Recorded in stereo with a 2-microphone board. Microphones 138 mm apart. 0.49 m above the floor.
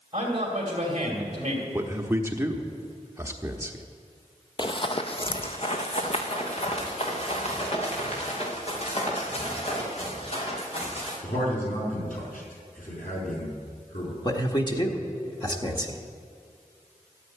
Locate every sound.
0.1 s a man speaking: 40° right (ahead or behind), 3.5 m
1.7 s a man speaking: 20° right (ahead or behind), 1.1 m
4.6 s running footsteps: 35° left (ahead or behind), 0.6 m; by 11.1 s 50° left (ahead or behind), 6.5 m
11.2 s a man speaking: 80° left, 5 m
14.2 s a man speaking: 30° left (ahead or behind), 1.5 m